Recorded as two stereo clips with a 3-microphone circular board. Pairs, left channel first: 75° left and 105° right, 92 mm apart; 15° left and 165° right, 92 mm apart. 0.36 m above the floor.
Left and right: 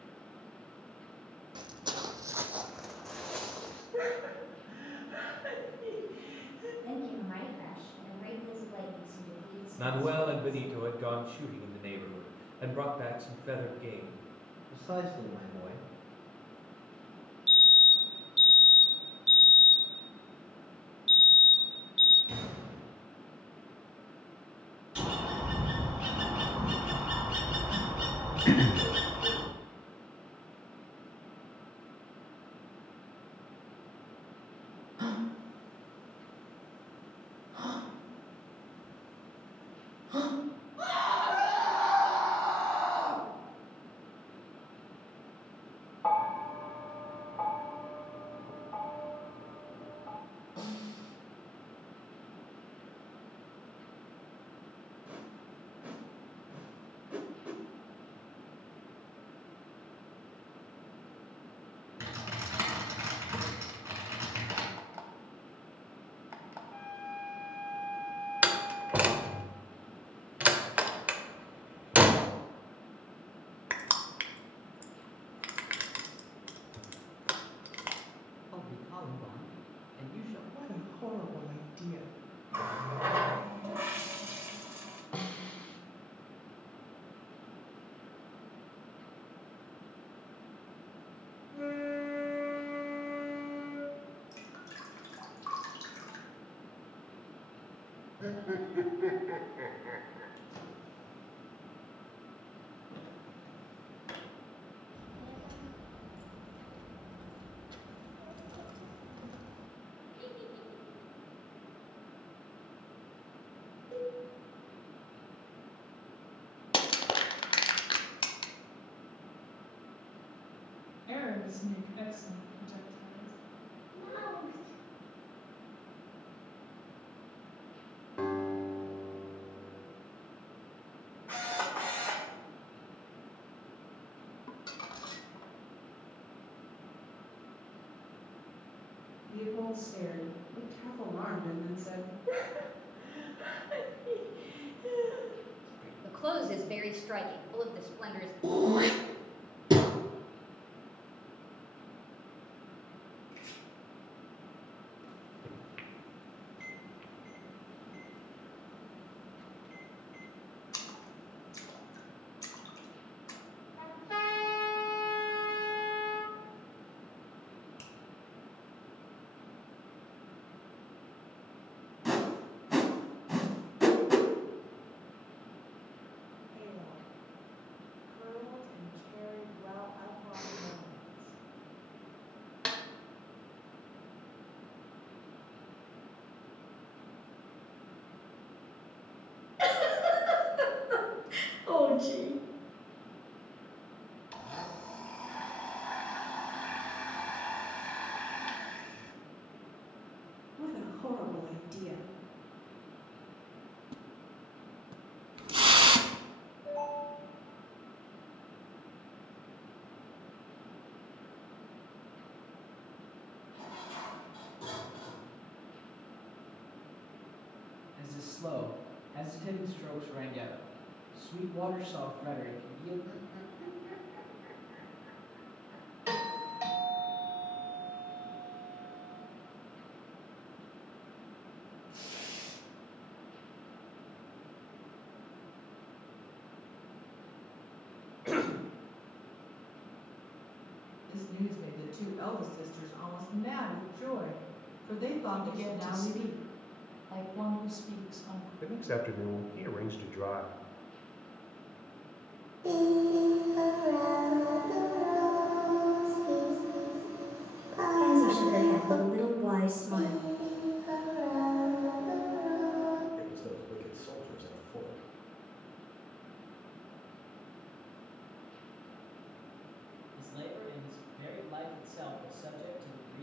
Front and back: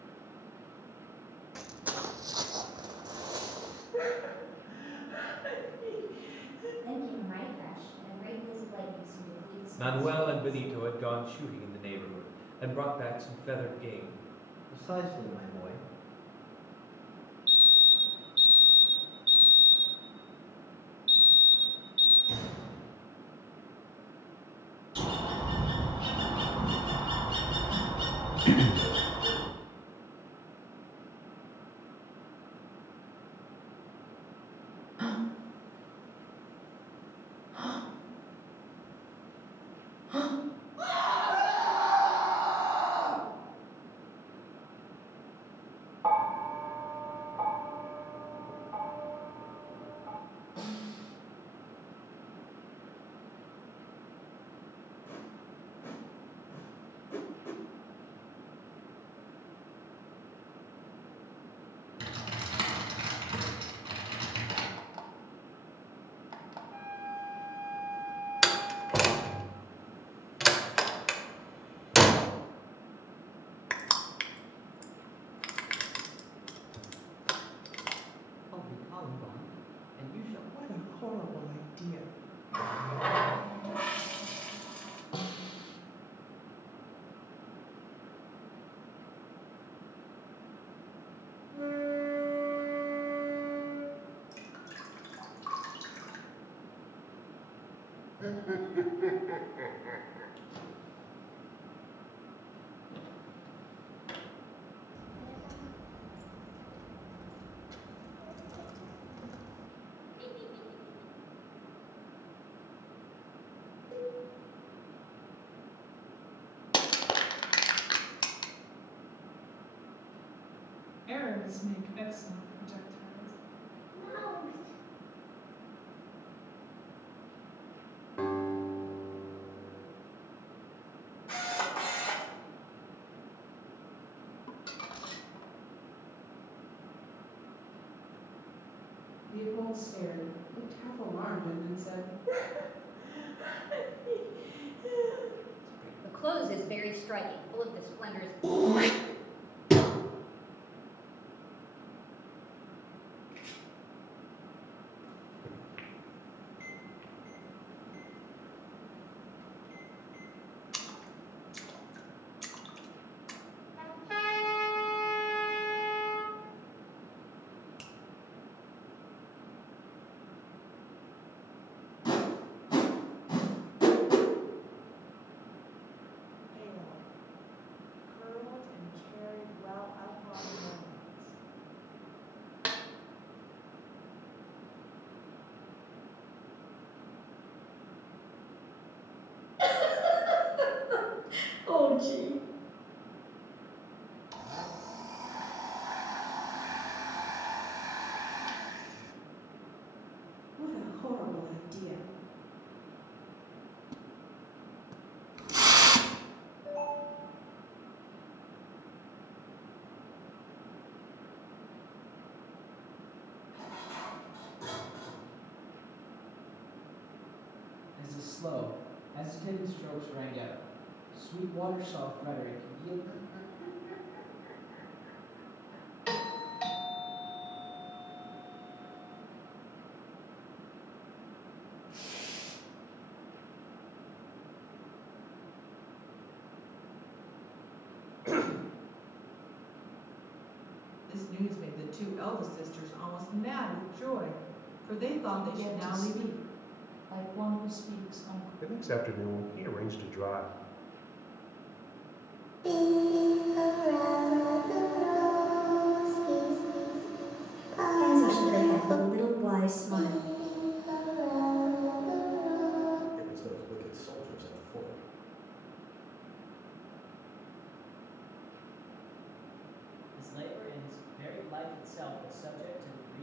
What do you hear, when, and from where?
1.6 s footsteps: 80° right, 0.7 m; by 3.8 s 150° left, 1.5 m
3.9 s laughter: 45° right, 1.8 m
6.8 s a woman speaking: 140° left, 2.5 m
9.8 s a man speaking: 50° right, 0.9 m
14.7 s a man speaking: 115° right, 1.5 m
17.5 s a fire alarm: 30° right, 1.9 m
22.3 s an explosion: 35° right, 1.8 m
24.9 s a bird: straight behind, 4 m
28.4 s throat clearing: 20° left, 0.5 m
35.0 s a gasp: 95° right, 1.0 m
40.8 s a scream: 140° left, 2.5 m
46.0 s a bell: 140° left, 0.9 m
50.6 s a snare drum: 45° left, 3 m
55.1 s a whoosh: 40° right, 0.8 m
62.0 s typing on a keyboard: 165° right, 1.4 m
64.8 s an alarm clock: 160° right, 1.1 m
66.7 s a flute: 150° left, 1.7 m
68.4 s a door slam: 70° right, 0.6 m
73.7 s crushing: 55° right, 0.7 m
78.5 s a man speaking: 145° left, 0.9 m
80.5 s a woman speaking: 40° right, 1.8 m
82.5 s a running tap: 55° right, 1.0 m
85.1 s a snare drum: straight ahead, 0.9 m
91.5 s a flute: 165° left, 1.9 m
94.3 s dripping: 45° left, 1.4 m
98.2 s laughter: 130° right, 0.9 m
100.4 s a drawer: 25° left, 1.4 m
105.0 s a child speaking: 125° right, 0.9 m
110.2 s a giggle: 100° left, 1.7 m
113.9 s a cowbell: 145° left, 3.5 m
116.7 s crushing: 50° left, 0.6 m
121.1 s a woman speaking: 105° left, 4 m
123.9 s a child speaking: 80° left, 3.5 m
128.2 s a guitar: 30° left, 1.0 m
131.3 s a camera shutter: 5° left, 2.5 m
134.5 s crumpling: 40° left, 0.6 m
139.3 s a woman speaking: 15° left, 2 m
142.3 s laughter: 165° right, 1.3 m
146.0 s a woman speaking: 35° right, 1.4 m
148.4 s throat clearing: 70° right, 1.4 m
153.3 s chopping: 125° left, 3.5 m
155.0 s a microwave: 175° left, 1.3 m
160.7 s a splash: 100° left, 1.0 m
163.8 s a trumpet: 100° left, 2 m
167.8 s a finger snap: 110° left, 1.1 m
172.1 s a whoosh: 15° right, 1.0 m
176.5 s a woman speaking: 55° right, 1.0 m
180.3 s breathing: 10° right, 1.0 m
182.7 s a snare drum: 140° left, 1.1 m
189.6 s a giggle: 170° left, 2.5 m
194.3 s a blender: 145° left, 0.8 m
200.6 s a woman speaking: 170° left, 4 m
203.9 s a splash: 125° right, 0.6 m
206.7 s a ringtone: 70° left, 3.5 m
213.5 s dishes clattering: 70° left, 2.5 m
218.0 s a man speaking: 175° left, 3 m
223.0 s laughter: 15° right, 3 m
226.1 s a doorbell: 55° right, 2 m
231.9 s tearing paper: 50° left, 4 m
238.2 s a cough: 165° left, 1.0 m
241.1 s a woman speaking: 105° left, 4 m
245.3 s a woman speaking: 160° left, 3 m
248.6 s a man speaking: 30° left, 1.0 m
252.6 s singing: 75° right, 1.3 m
258.0 s a woman speaking: 145° right, 1.5 m
259.9 s singing: 170° right, 1.7 m
263.2 s a man speaking: 135° left, 2.5 m
270.2 s a man speaking: 120° right, 1.7 m